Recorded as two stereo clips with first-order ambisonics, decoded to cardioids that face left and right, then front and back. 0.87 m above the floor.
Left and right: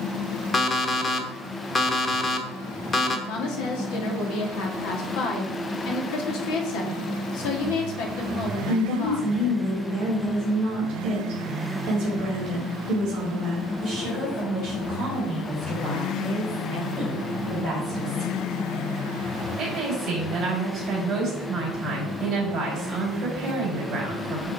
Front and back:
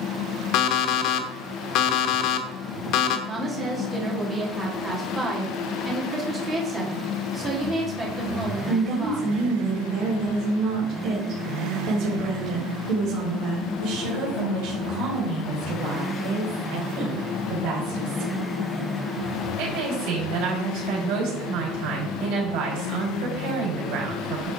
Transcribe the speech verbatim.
Mama says dinner will be at half past five, and the Christmas tree at seven, so you may expect the moment to come off. There that is not it, answered Brandon, who was on the back. The sugar from which you call me, Mister Black, is, I think, the vastest. It may seem that I have spent most of my time in advice on preparing the ground for my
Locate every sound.
0.5 s an alarm clock: 20° left, 0.7 m
3.3 s a woman speaking: 105° left, 1.7 m
8.7 s a woman speaking: 140° right, 2 m
13.8 s a woman speaking: 160° left, 3 m
19.6 s a woman speaking: 160° right, 4 m